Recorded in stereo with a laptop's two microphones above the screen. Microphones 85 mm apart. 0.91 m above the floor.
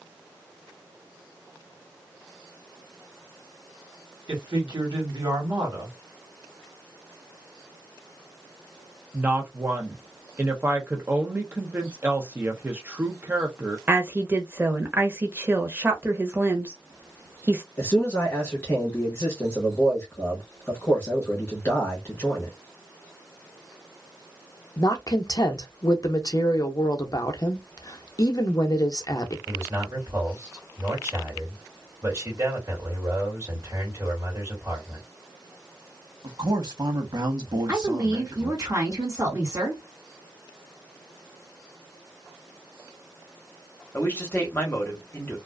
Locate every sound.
4.3 s a man speaking: 60° right (ahead or behind), 1.5 m
9.1 s a woman speaking: 25° right (ahead or behind), 0.6 m
13.9 s a woman speaking: 25° right (ahead or behind), 0.8 m
17.8 s a man speaking: 30° left (ahead or behind), 0.9 m
24.8 s a woman speaking: 50° left (ahead or behind), 0.6 m
29.5 s a man speaking: 35° right (ahead or behind), 1.6 m
36.2 s a man speaking: 55° right (ahead or behind), 1.0 m
37.7 s a woman speaking: 35° right (ahead or behind), 1.9 m
43.9 s a man speaking: 30° left (ahead or behind), 1.0 m